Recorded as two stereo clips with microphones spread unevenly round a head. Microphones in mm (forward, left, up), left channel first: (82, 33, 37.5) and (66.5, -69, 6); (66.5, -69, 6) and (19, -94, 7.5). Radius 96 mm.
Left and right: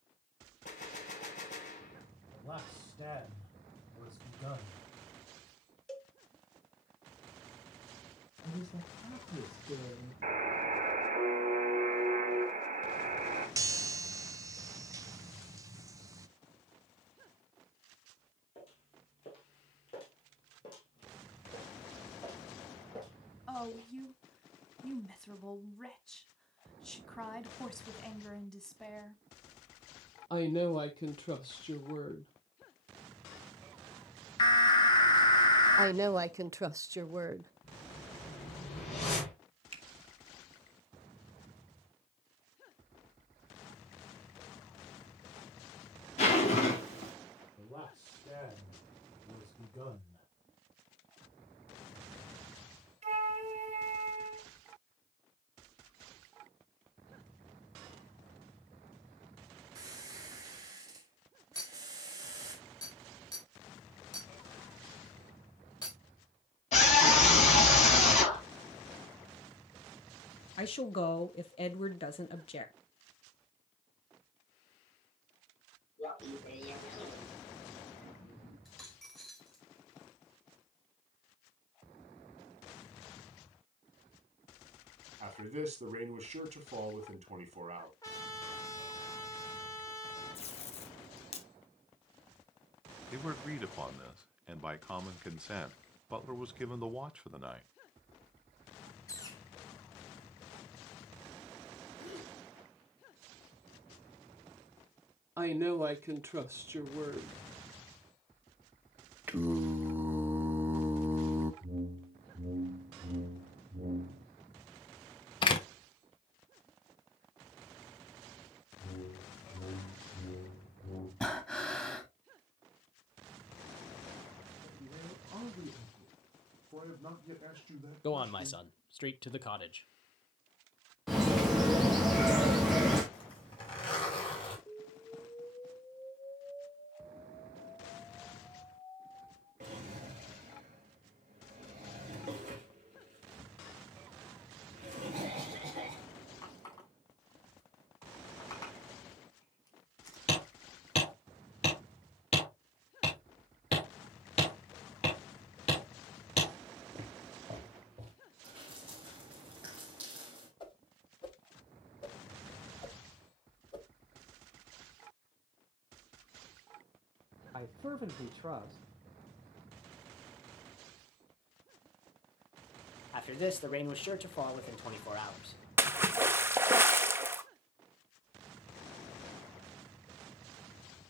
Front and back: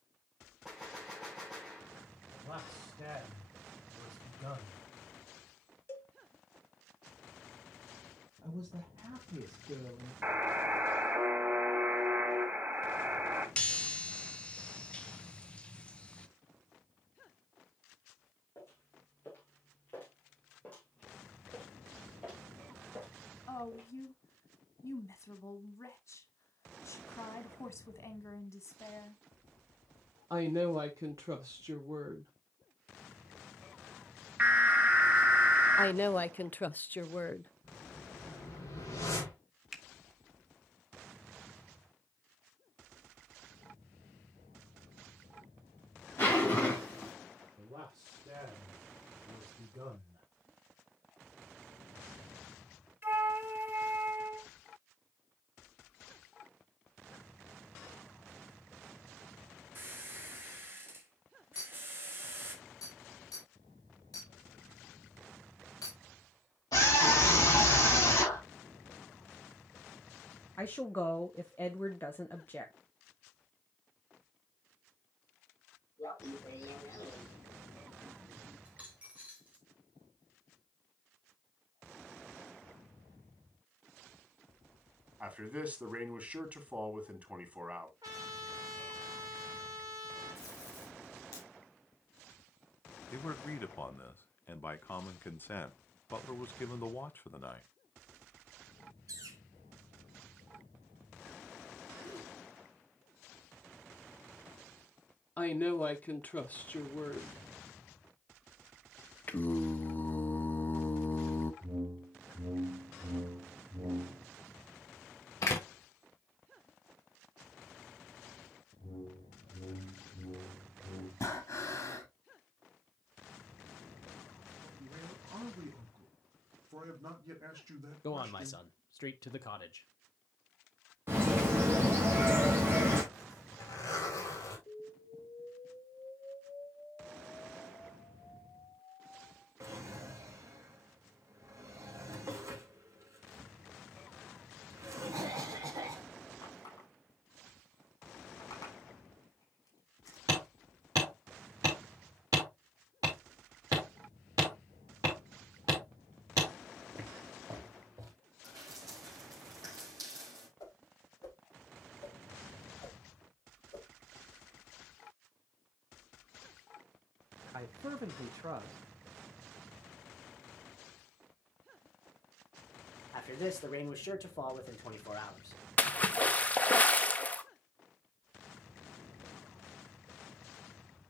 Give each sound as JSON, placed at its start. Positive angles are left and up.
{"t": 0.7, "sound": "a gunshot", "azimuth_deg": 120, "distance_m": 1.1}
{"t": 2.3, "sound": "a man speaking", "azimuth_deg": 160, "distance_m": 3.0}
{"t": 5.9, "sound": "a cowbell", "azimuth_deg": 15, "distance_m": 1.2}
{"t": 8.4, "sound": "a man speaking", "azimuth_deg": 150, "distance_m": 1.6}
{"t": 10.2, "sound": "a buzzer", "azimuth_deg": -95, "distance_m": 2.5}
{"t": 13.6, "sound": "a chime", "azimuth_deg": -35, "distance_m": 0.7}
{"t": 18.6, "sound": "footsteps", "azimuth_deg": 85, "distance_m": 4.0}
{"t": 23.5, "sound": "a woman speaking", "azimuth_deg": 0, "distance_m": 2.0}
{"t": 30.3, "sound": "a woman speaking", "azimuth_deg": 145, "distance_m": 1.1}
{"t": 34.4, "sound": "an alarm", "azimuth_deg": 140, "distance_m": 1.1}
{"t": 35.8, "sound": "a woman speaking", "azimuth_deg": -30, "distance_m": 0.5}
{"t": 37.6, "sound": "a whoosh", "azimuth_deg": 70, "distance_m": 5.0}
{"t": 39.7, "sound": "a finger snap", "azimuth_deg": -70, "distance_m": 1.3}
{"t": 46.2, "sound": "a zipper", "azimuth_deg": 100, "distance_m": 2.5}
{"t": 47.6, "sound": "a man speaking", "azimuth_deg": 165, "distance_m": 1.8}
{"t": 53.0, "sound": "a flute", "azimuth_deg": -110, "distance_m": 3.0}
{"t": 59.8, "sound": "a squeak", "azimuth_deg": -175, "distance_m": 1.0}
{"t": 61.5, "sound": "a clink", "azimuth_deg": 40, "distance_m": 5.0}
{"t": 66.7, "sound": "a scream", "azimuth_deg": 80, "distance_m": 4.5}
{"t": 70.6, "sound": "a woman speaking", "azimuth_deg": 100, "distance_m": 0.8}
{"t": 76.0, "sound": "laughter", "azimuth_deg": 75, "distance_m": 6.0}
{"t": 78.7, "sound": "a dropped coin", "azimuth_deg": 145, "distance_m": 1.0}
{"t": 85.2, "sound": "a man speaking", "azimuth_deg": -95, "distance_m": 2.5}
{"t": 88.0, "sound": "a trumpet", "azimuth_deg": 155, "distance_m": 0.9}
{"t": 90.3, "sound": "tape being pulled", "azimuth_deg": 65, "distance_m": 1.2}
{"t": 93.1, "sound": "a man speaking", "azimuth_deg": -25, "distance_m": 0.8}
{"t": 99.1, "sound": "a bird", "azimuth_deg": 155, "distance_m": 0.6}
{"t": 102.0, "sound": "a gasp", "azimuth_deg": 65, "distance_m": 5.0}
{"t": 105.4, "sound": "a woman speaking", "azimuth_deg": -30, "distance_m": 1.2}
{"t": 109.3, "sound": "singing", "azimuth_deg": -15, "distance_m": 1.3}
{"t": 111.6, "sound": "a whoosh", "azimuth_deg": -125, "distance_m": 0.8}
{"t": 115.4, "sound": "a door slam", "azimuth_deg": 70, "distance_m": 0.9}
{"t": 118.8, "sound": "a whoosh", "azimuth_deg": 65, "distance_m": 1.8}
{"t": 121.2, "sound": "breathing", "azimuth_deg": 5, "distance_m": 2.0}
{"t": 124.6, "sound": "a man speaking", "azimuth_deg": -170, "distance_m": 1.8}
{"t": 128.0, "sound": "a man speaking", "azimuth_deg": 35, "distance_m": 0.7}
{"t": 131.1, "sound": "a bird", "azimuth_deg": 160, "distance_m": 1.2}
{"t": 133.1, "sound": "a zipper", "azimuth_deg": 50, "distance_m": 4.5}
{"t": 134.7, "sound": "an explosion", "azimuth_deg": 25, "distance_m": 4.0}
{"t": 139.6, "sound": "a drawer", "azimuth_deg": -145, "distance_m": 1.4}
{"t": 145.1, "sound": "a cough", "azimuth_deg": -145, "distance_m": 0.6}
{"t": 146.4, "sound": "a running tap", "azimuth_deg": 30, "distance_m": 5.0}
{"t": 150.3, "sound": "hammering", "azimuth_deg": 140, "distance_m": 3.0}
{"t": 156.9, "sound": "footsteps", "azimuth_deg": -165, "distance_m": 3.5}
{"t": 158.4, "sound": "dripping", "azimuth_deg": 175, "distance_m": 2.5}
{"t": 160.6, "sound": "a whoosh", "azimuth_deg": 40, "distance_m": 1.7}
{"t": 167.5, "sound": "a man speaking", "azimuth_deg": -175, "distance_m": 0.7}
{"t": 173.1, "sound": "a man speaking", "azimuth_deg": 45, "distance_m": 1.3}
{"t": 175.8, "sound": "a splash", "azimuth_deg": -35, "distance_m": 1.1}